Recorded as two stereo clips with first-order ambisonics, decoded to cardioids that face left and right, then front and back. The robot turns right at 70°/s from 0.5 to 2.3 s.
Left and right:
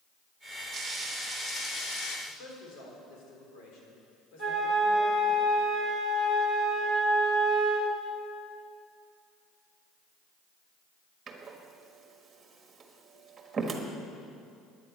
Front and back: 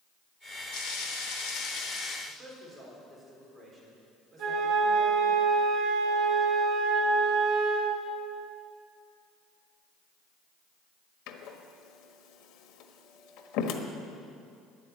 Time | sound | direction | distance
0.7 | frying | 35° right | 2 m
2.3 | a man speaking | 100° left | 5.5 m
4.4 | a flute | 155° left | 5 m
11.3 | a door slam | 20° right | 1.4 m